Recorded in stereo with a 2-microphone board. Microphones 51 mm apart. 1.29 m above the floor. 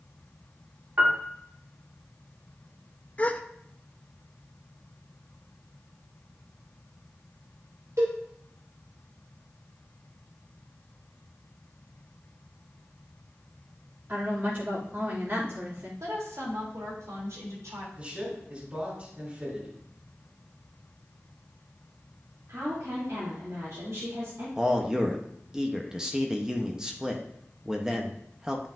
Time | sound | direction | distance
1.0 | a piano | 40° right (ahead or behind) | 1.4 m
3.2 | a gasp | 30° left (ahead or behind) | 0.6 m
8.0 | a cowbell | 75° right (ahead or behind) | 2.5 m
14.1 | a woman speaking | 45° right (ahead or behind) | 2.5 m
16.0 | a woman speaking | 85° right | 3 m
18.0 | a man speaking | 25° right (ahead or behind) | 3.5 m
22.5 | a woman speaking | 65° right (ahead or behind) | 3 m
24.6 | a man speaking | 15° right (ahead or behind) | 0.8 m